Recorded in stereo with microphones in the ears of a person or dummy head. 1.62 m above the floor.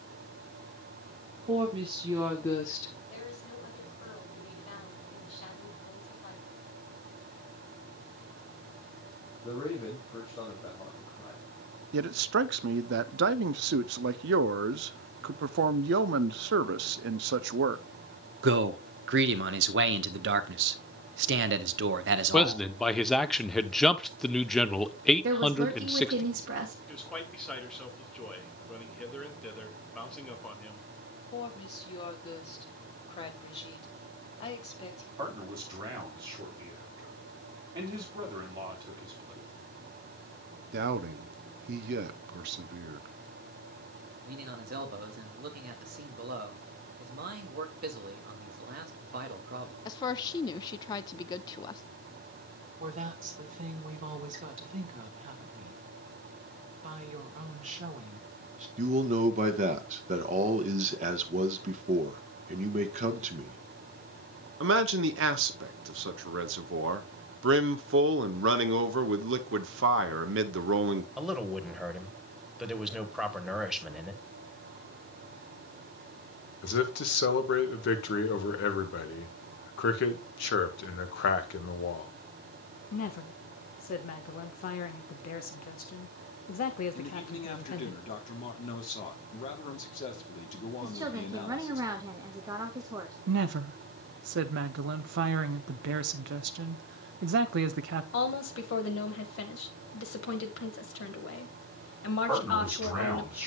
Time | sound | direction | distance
1.5 | a woman speaking | 40° right (ahead or behind) | 1.5 m
3.1 | a woman speaking | 40° left (ahead or behind) | 6.5 m
9.4 | a man speaking | 25° left (ahead or behind) | 3 m
11.9 | a man speaking | 65° right (ahead or behind) | 0.5 m
18.4 | a man speaking | 70° right (ahead or behind) | 0.8 m
22.3 | a man speaking | 5° left (ahead or behind) | 0.7 m
25.2 | a woman speaking | 55° right (ahead or behind) | 1.3 m
26.9 | a man speaking | 5° left (ahead or behind) | 1.7 m
31.3 | a woman speaking | 35° left (ahead or behind) | 1.6 m
35.2 | a man speaking | 30° right (ahead or behind) | 3 m
40.7 | a man speaking | 60° right (ahead or behind) | 0.6 m
44.3 | a man speaking | 60° right (ahead or behind) | 1.4 m
49.9 | a woman speaking | 30° left (ahead or behind) | 0.7 m
52.8 | a woman speaking | 45° right (ahead or behind) | 1.4 m
58.8 | a man speaking | 45° right (ahead or behind) | 1.0 m
64.6 | a man speaking | 75° right (ahead or behind) | 0.8 m
71.2 | a man speaking | centre (ahead or behind) | 1.3 m
76.6 | a man speaking | 65° left (ahead or behind) | 1.5 m
82.9 | a woman speaking | 50° left (ahead or behind) | 0.8 m
86.9 | a man speaking | 40° left (ahead or behind) | 1.2 m
90.8 | a woman speaking | 20° right (ahead or behind) | 0.9 m
93.3 | a woman speaking | 70° right (ahead or behind) | 0.5 m
98.1 | a woman speaking | 80° left | 1.6 m
102.3 | a man speaking | 10° right (ahead or behind) | 5 m